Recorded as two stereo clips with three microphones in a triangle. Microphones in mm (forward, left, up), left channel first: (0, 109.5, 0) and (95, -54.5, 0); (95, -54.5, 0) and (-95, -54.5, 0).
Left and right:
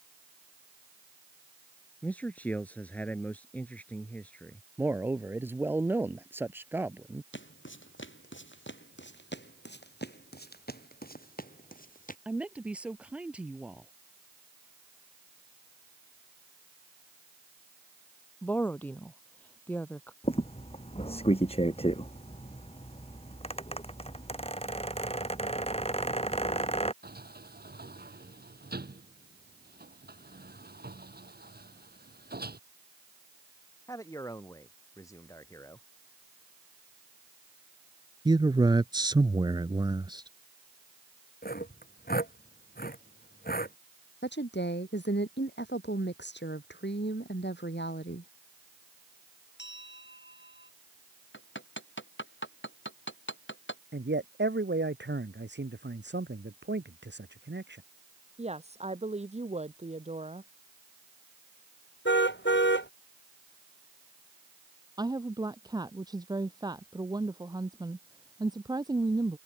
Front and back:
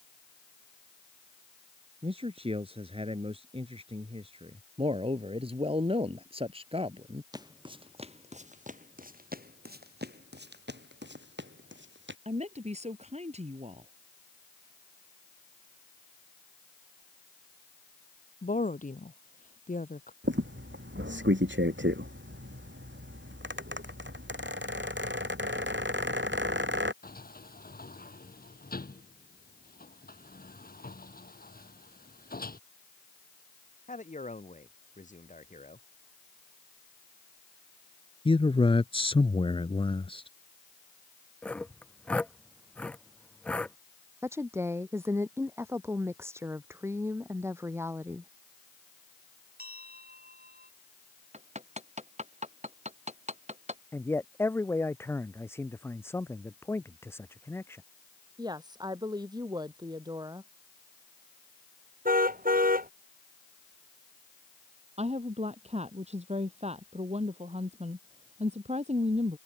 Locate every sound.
2.0 s a man speaking: 165° right
4.8 s a man speaking: 135° right
7.3 s footsteps: 110° left; by 12.2 s 165° left
12.2 s a woman speaking: 140° right
18.4 s a woman speaking: 40° left
20.2 s a squeak: 175° left
27.0 s a sliding door: 35° right
33.9 s a man speaking: 45° left
38.2 s a man speaking: 20° right
41.4 s sawing: 85° left
44.2 s a woman speaking: 105° left
49.6 s a bell: 140° left
51.3 s hammering: 125° left
53.9 s a man speaking: 80° right
58.4 s a woman speaking: 110° right
62.0 s a car horn: 140° left
65.0 s a woman speaking: 125° right